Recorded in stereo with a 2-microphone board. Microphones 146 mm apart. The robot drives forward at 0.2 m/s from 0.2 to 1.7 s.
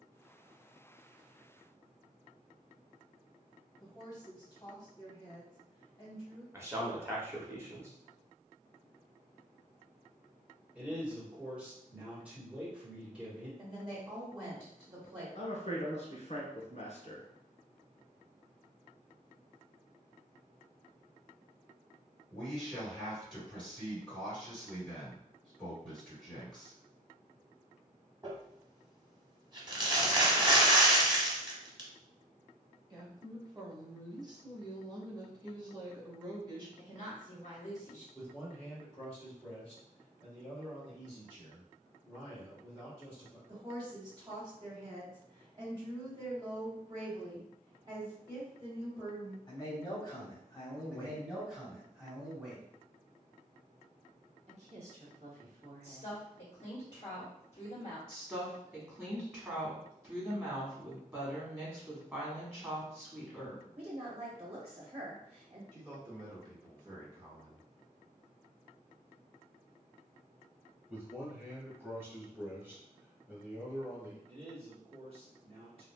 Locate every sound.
3.8 s a woman speaking: 25° left (ahead or behind), 1.1 m
6.5 s a man speaking: 20° right (ahead or behind), 0.8 m
10.8 s a man speaking: 10° right (ahead or behind), 1.0 m
13.6 s a woman speaking: 35° right (ahead or behind), 1.4 m
15.3 s a man speaking: 50° left (ahead or behind), 1.1 m
22.3 s a man speaking: 5° left (ahead or behind), 1.7 m
28.2 s crumpling: 30° right (ahead or behind), 0.7 m
32.9 s a woman speaking: 30° right (ahead or behind), 0.9 m
36.8 s a woman speaking: 50° left (ahead or behind), 1.4 m
38.1 s a man speaking: 15° left (ahead or behind), 1.8 m
43.5 s a woman speaking: 35° right (ahead or behind), 1.5 m
49.5 s a man speaking: 25° left (ahead or behind), 0.8 m
50.9 s a man speaking: centre (ahead or behind), 1.5 m
54.5 s a woman speaking: 50° right (ahead or behind), 1.0 m
55.8 s a woman speaking: 45° left (ahead or behind), 1.8 m
58.1 s a woman speaking: 15° right (ahead or behind), 1.1 m
63.8 s a woman speaking: 45° right (ahead or behind), 1.3 m
65.7 s a man speaking: 30° right (ahead or behind), 1.2 m
70.9 s a man speaking: 15° right (ahead or behind), 0.8 m
74.3 s a man speaking: 40° right (ahead or behind), 1.1 m